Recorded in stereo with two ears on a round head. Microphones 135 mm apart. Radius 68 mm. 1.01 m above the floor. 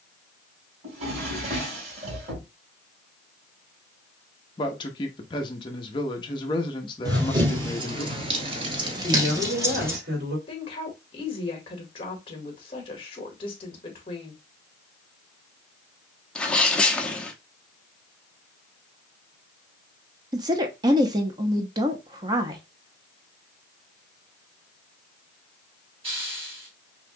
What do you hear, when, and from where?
0.8 s a drawer: 50° right (ahead or behind), 3 m
4.6 s a man speaking: 30° left (ahead or behind), 1.0 m
7.0 s running footsteps: 30° right (ahead or behind), 1.8 m; by 10.0 s 15° right (ahead or behind), 1.9 m
9.0 s a woman speaking: 65° right (ahead or behind), 3 m
10.5 s a woman speaking: 35° left (ahead or behind), 1.8 m
16.4 s a sneeze: 5° left (ahead or behind), 0.8 m
20.3 s a woman speaking: 25° right (ahead or behind), 0.8 m
26.0 s a hiss: 35° right (ahead or behind), 3 m